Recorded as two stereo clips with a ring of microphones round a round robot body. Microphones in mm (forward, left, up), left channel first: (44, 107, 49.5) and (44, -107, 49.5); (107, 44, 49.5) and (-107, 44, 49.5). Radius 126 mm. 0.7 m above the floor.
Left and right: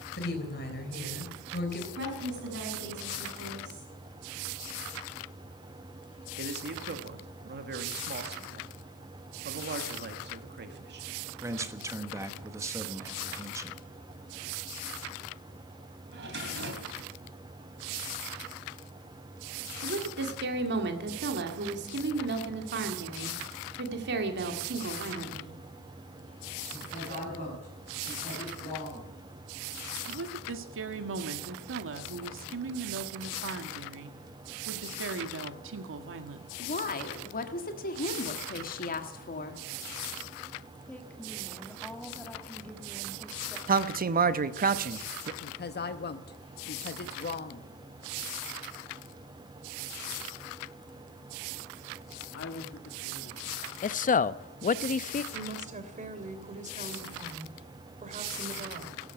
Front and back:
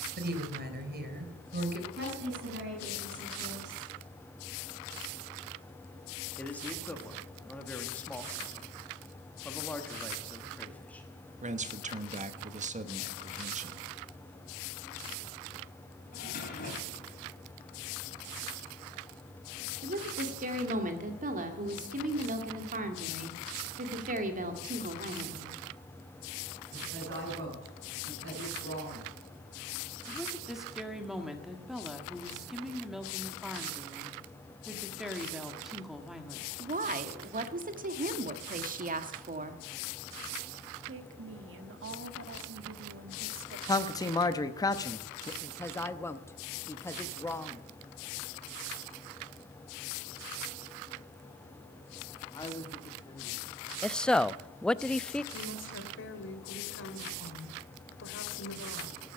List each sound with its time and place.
0.2 s a woman speaking: 140° left, 3.5 m
2.0 s a woman speaking: 135° right, 6 m
6.4 s a man speaking: 80° right, 1.5 m
11.4 s a man speaking: 160° right, 1.1 m
16.1 s a drawer: 55° right, 3.5 m
19.8 s a woman speaking: 125° right, 2.0 m
26.7 s a woman speaking: 155° left, 7 m
30.1 s a woman speaking: 90° right, 1.6 m
36.6 s a woman speaking: 135° left, 1.5 m
40.9 s a woman speaking: 175° left, 1.7 m
43.7 s a man speaking: 65° right, 0.8 m
45.4 s a woman speaking: 75° left, 0.8 m
52.3 s a woman speaking: 70° left, 1.6 m
53.8 s a man speaking: 85° left, 0.5 m
55.3 s a woman speaking: 35° right, 2.5 m